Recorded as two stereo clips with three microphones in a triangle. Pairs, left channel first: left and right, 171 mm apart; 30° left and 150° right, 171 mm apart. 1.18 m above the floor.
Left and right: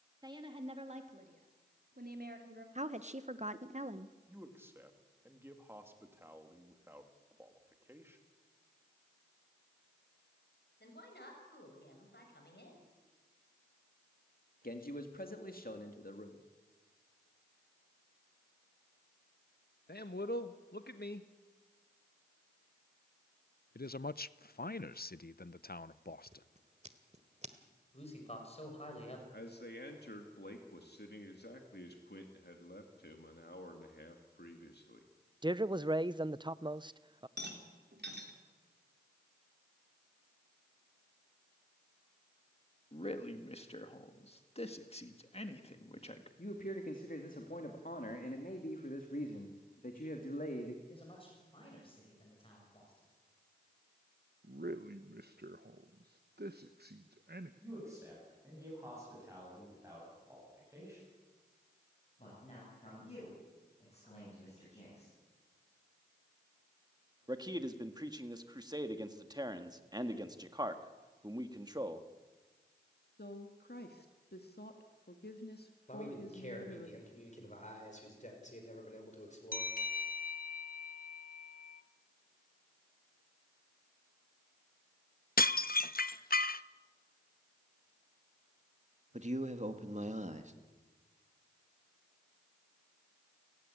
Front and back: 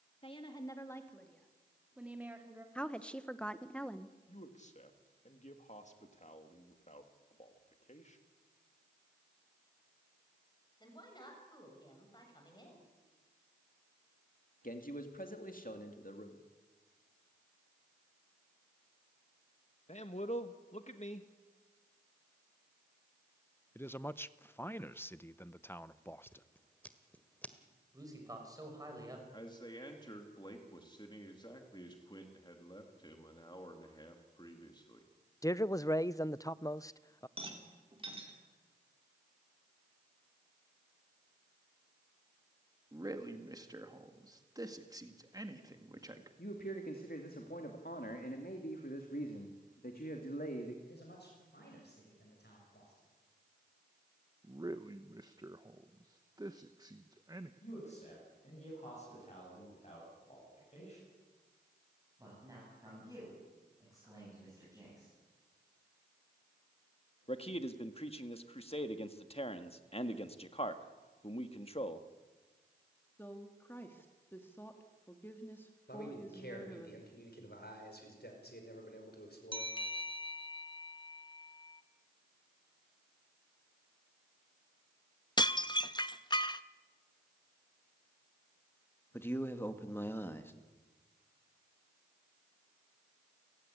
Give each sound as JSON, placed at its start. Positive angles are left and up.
{"t": 0.2, "sound": "a woman speaking", "azimuth_deg": -25, "distance_m": 2.5}
{"t": 2.8, "sound": "a woman speaking", "azimuth_deg": -55, "distance_m": 1.2}
{"t": 4.3, "sound": "a man speaking", "azimuth_deg": -15, "distance_m": 2.5}
{"t": 10.8, "sound": "a woman speaking", "azimuth_deg": 95, "distance_m": 6.5}
{"t": 14.6, "sound": "a man speaking", "azimuth_deg": 65, "distance_m": 2.0}
{"t": 19.9, "sound": "a man speaking", "azimuth_deg": 75, "distance_m": 1.2}
{"t": 23.8, "sound": "a man speaking", "azimuth_deg": 105, "distance_m": 0.6}
{"t": 26.3, "sound": "scissors", "azimuth_deg": -50, "distance_m": 1.6}
{"t": 27.9, "sound": "a man speaking", "azimuth_deg": 140, "distance_m": 5.5}
{"t": 29.3, "sound": "a man speaking", "azimuth_deg": 95, "distance_m": 2.5}
{"t": 35.4, "sound": "a man speaking", "azimuth_deg": -35, "distance_m": 0.5}
{"t": 37.4, "sound": "a rattle", "azimuth_deg": -90, "distance_m": 3.5}
{"t": 42.9, "sound": "a man speaking", "azimuth_deg": 145, "distance_m": 1.8}
{"t": 46.4, "sound": "a man speaking", "azimuth_deg": 55, "distance_m": 2.5}
{"t": 50.9, "sound": "a man speaking", "azimuth_deg": 35, "distance_m": 6.5}
{"t": 54.4, "sound": "a man speaking", "azimuth_deg": -80, "distance_m": 0.9}
{"t": 57.6, "sound": "a man speaking", "azimuth_deg": -15, "distance_m": 9.0}
{"t": 62.2, "sound": "a man speaking", "azimuth_deg": 140, "distance_m": 9.0}
{"t": 67.3, "sound": "a man speaking", "azimuth_deg": -25, "distance_m": 1.6}
{"t": 73.2, "sound": "a woman speaking", "azimuth_deg": 105, "distance_m": 1.7}
{"t": 75.9, "sound": "a man speaking", "azimuth_deg": 45, "distance_m": 5.5}
{"t": 79.5, "sound": "a bell", "azimuth_deg": 85, "distance_m": 1.0}
{"t": 85.4, "sound": "dishes clattering", "azimuth_deg": 90, "distance_m": 0.6}
{"t": 89.1, "sound": "a man speaking", "azimuth_deg": -45, "distance_m": 1.9}